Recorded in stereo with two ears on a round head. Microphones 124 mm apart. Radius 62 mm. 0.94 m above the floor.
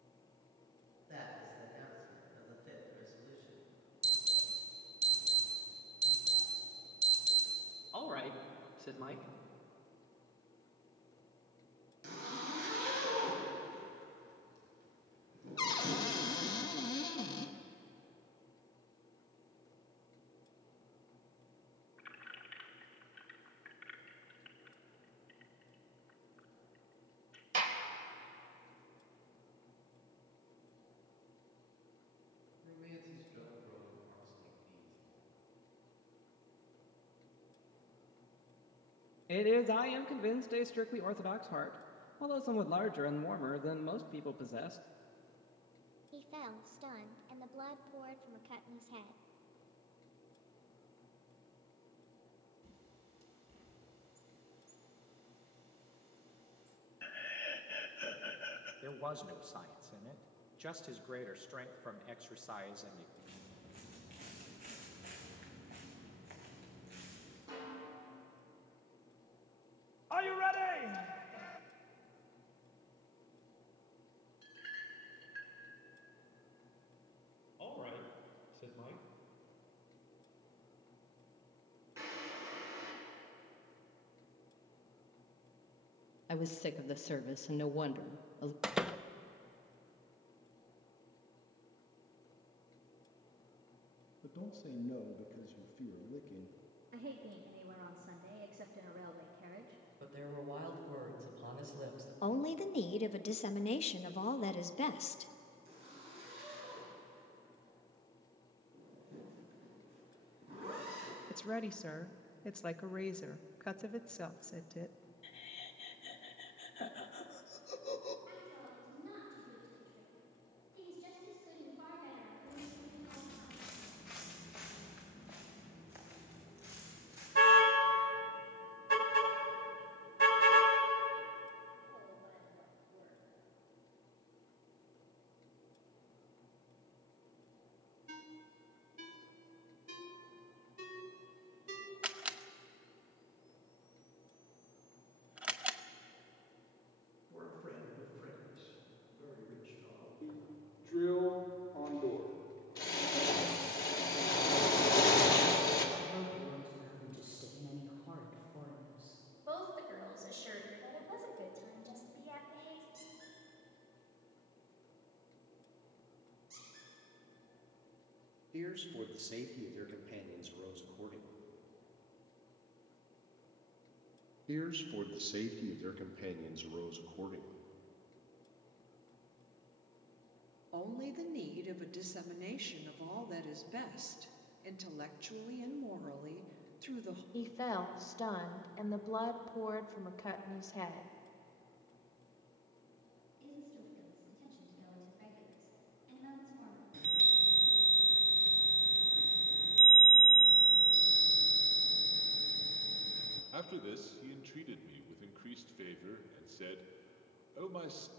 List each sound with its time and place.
1.1 s a man speaking: 60° right (ahead or behind), 7 m
4.0 s an alarm: 45° right (ahead or behind), 4.5 m
7.9 s a woman speaking: 5° left (ahead or behind), 2 m
12.0 s a zipper: 70° right (ahead or behind), 6 m
15.6 s a cupboard door: 30° left (ahead or behind), 1.1 m
22.0 s keys jangling: 5° left (ahead or behind), 2.0 m
27.5 s a gunshot: 65° right (ahead or behind), 2.5 m
32.6 s a man speaking: 55° right (ahead or behind), 9.5 m
39.3 s a man speaking: 55° left (ahead or behind), 0.6 m
46.1 s a woman speaking: 35° right (ahead or behind), 0.8 m
52.6 s a bird: 50° right (ahead or behind), 3.5 m
57.0 s laughter: 15° left (ahead or behind), 1.4 m
58.8 s a man speaking: 5° right (ahead or behind), 1.0 m
63.2 s footsteps: 40° right (ahead or behind), 5 m; by 67.4 s 80° right, 5 m
67.5 s a snare drum: 25° right (ahead or behind), 7.5 m
70.1 s a shout: 10° left (ahead or behind), 0.7 m
74.4 s a clink: 25° right (ahead or behind), 5 m
77.6 s a woman speaking: 45° left (ahead or behind), 3.5 m
82.0 s a drawer: 20° right (ahead or behind), 4.5 m
86.3 s a woman speaking: 50° left (ahead or behind), 0.7 m
88.6 s a door slam: 5° right (ahead or behind), 0.5 m
94.2 s a man speaking: 55° left (ahead or behind), 1.4 m
96.9 s a woman speaking: 70° right (ahead or behind), 1.4 m
100.0 s a man speaking: 75° right (ahead or behind), 4 m
102.2 s a woman speaking: 45° left (ahead or behind), 0.9 m
105.7 s a zipper: 40° right (ahead or behind), 6.5 m
111.3 s a woman speaking: 5° left (ahead or behind), 0.8 m
115.2 s laughter: 45° left (ahead or behind), 1.4 m
118.3 s a woman speaking: 25° right (ahead or behind), 5 m
122.5 s footsteps: 20° left (ahead or behind), 4 m; by 127.2 s 20° right (ahead or behind), 8 m
127.3 s a car horn: 85° right, 4 m
131.9 s a woman speaking: 45° right (ahead or behind), 3 m
138.1 s a ringtone: 60° right (ahead or behind), 2 m
142.0 s a camera shutter: 10° right (ahead or behind), 0.7 m
147.3 s a man speaking: 5° right (ahead or behind), 10 m
150.2 s a drill: 30° left (ahead or behind), 2.5 m
155.9 s a woman speaking: 10° right (ahead or behind), 3.5 m
159.5 s a woman speaking: 20° right (ahead or behind), 5 m
162.9 s a squeak: 80° right, 9 m
168.5 s a man speaking: 50° right (ahead or behind), 2 m
174.5 s a man speaking: 35° right (ahead or behind), 1.3 m
180.7 s a woman speaking: 70° right (ahead or behind), 1.4 m
187.3 s a woman speaking: 25° left (ahead or behind), 1.3 m
193.4 s a woman speaking: 60° right (ahead or behind), 9 m
196.9 s a chime: 70° right (ahead or behind), 2 m
203.5 s a man speaking: 45° right (ahead or behind), 1.2 m